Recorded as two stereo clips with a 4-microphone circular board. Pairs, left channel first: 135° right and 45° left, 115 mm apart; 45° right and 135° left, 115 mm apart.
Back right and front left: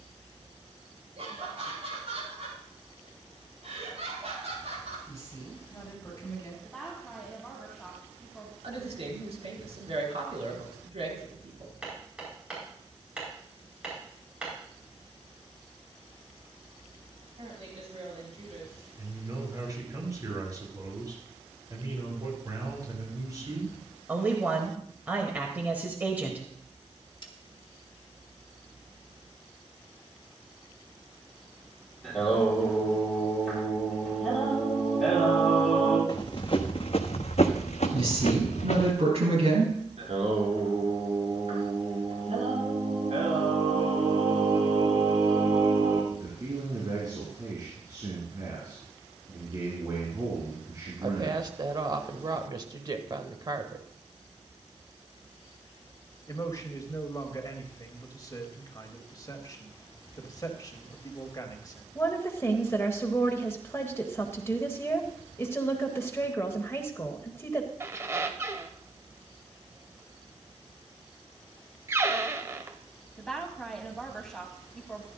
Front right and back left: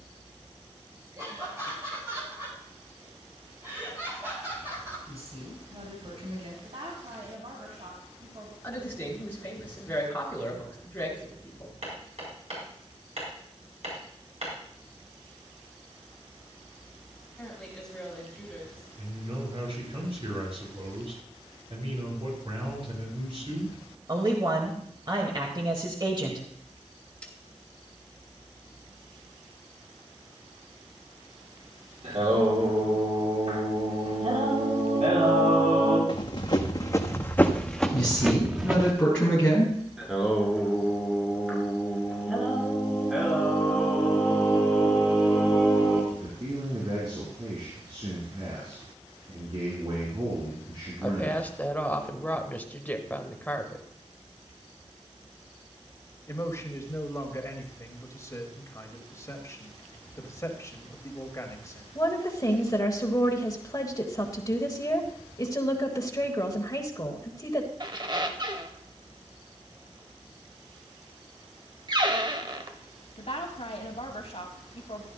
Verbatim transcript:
You see how they torture me again? That was why in a barber shop, people... Under this name, he was famous and very popular amongst the dregs of people. Apparently Israel is Judas. And you know how she comes here, I suppose. I mean, on what grounds and in whose suit? Only one. I'm acting as his agent. Hello. Hello. Hello. You see how they Bertram again? Hello. Hello. Hello. The feeling of exultation soon passed and gave way wholly to chagrin. I passed that off and brought Mister Dick on the carpet. Emotion is no longer anything but a certain kind of perception, the perception of the organic sense. One of the things that our sorority has pledged itself to do this year is to look up the stray girls in high school and see that... The battle cry in a barber shop before...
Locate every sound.
1.1 s laughter: 70° left, 6 m; by 5.0 s 60° left, 7.5 m
5.1 s a woman speaking: 160° left, 7 m
6.6 s a woman speaking: 140° left, 2 m
8.6 s a woman speaking: 30° left, 5 m
11.8 s hammering: 125° left, 5 m
17.4 s a woman speaking: 40° left, 3 m
19.0 s a man speaking: 100° left, 5 m
24.1 s a man speaking: 115° left, 1.4 m
27.2 s a snare drum: 120° right, 1.8 m
32.0 s singing: 140° left, 5 m
36.1 s running footsteps: 85° right, 1.3 m; by 38.9 s 155° right, 1.5 m
37.9 s a woman speaking: 35° left, 5 m
40.0 s singing: 50° left, 3.5 m
46.1 s a man speaking: 100° left, 3 m
51.0 s a woman speaking: 25° left, 1.1 m
56.3 s a man speaking: 95° right, 1.5 m
62.0 s a woman speaking: 80° right, 1.3 m
67.8 s a squeak: 105° left, 0.8 m
73.2 s a woman speaking: 50° right, 1.9 m